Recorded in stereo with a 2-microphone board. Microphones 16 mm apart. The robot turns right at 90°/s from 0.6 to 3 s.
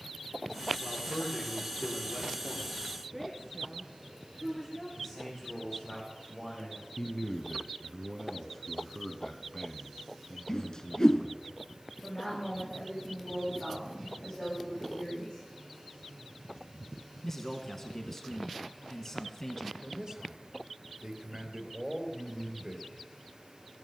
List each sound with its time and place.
0.8 s a man speaking: 145° left, 4.5 m; by 2.7 s 40° right, 4.5 m
3.1 s a woman speaking: 10° left (ahead or behind), 2.5 m
5.0 s a man speaking: 25° left (ahead or behind), 7 m
7.0 s a man speaking: 25° left (ahead or behind), 1.3 m
10.5 s a whoosh: 45° left (ahead or behind), 0.9 m
12.0 s a woman speaking: 70° left (ahead or behind), 9 m
17.2 s a man speaking: 20° left (ahead or behind), 1.3 m
19.8 s a man speaking: 40° right (ahead or behind), 3.5 m